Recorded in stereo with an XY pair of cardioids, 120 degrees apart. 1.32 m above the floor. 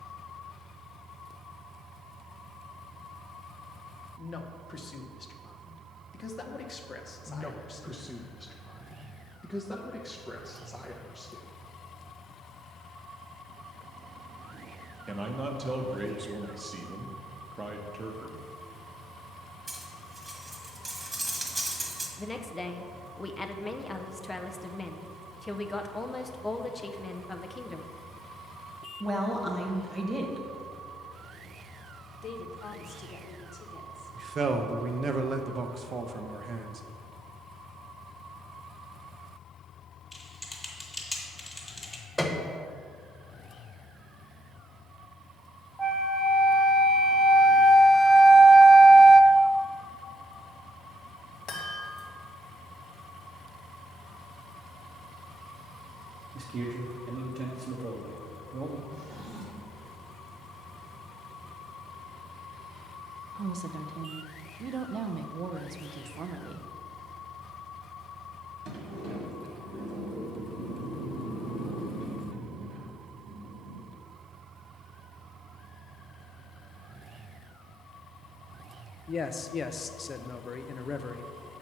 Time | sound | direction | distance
4.2 | a man speaking | 35° left | 1.0 m
7.3 | a man speaking | 5° left | 0.8 m
15.1 | a man speaking | 25° right | 1.0 m
19.7 | cutlery clinking | 25° right | 1.4 m
22.2 | a woman speaking | 10° left | 0.6 m
29.0 | a woman speaking | 25° right | 1.3 m
32.2 | a woman speaking | 45° left | 1.1 m
34.1 | a man speaking | 45° right | 0.7 m
40.1 | typing on a keyboard | 10° left | 1.9 m
42.2 | a piano | 5° left | 0.7 m
45.8 | a flute | 5° right | 0.7 m
51.5 | a chime | 60° left | 1.3 m
56.3 | a man speaking | 45° right | 1.0 m
58.9 | a drawer | 60° right | 1.5 m
63.4 | a woman speaking | 50° right | 0.6 m
68.7 | a sliding door | 70° right | 1.6 m
79.1 | a man speaking | 30° left | 0.5 m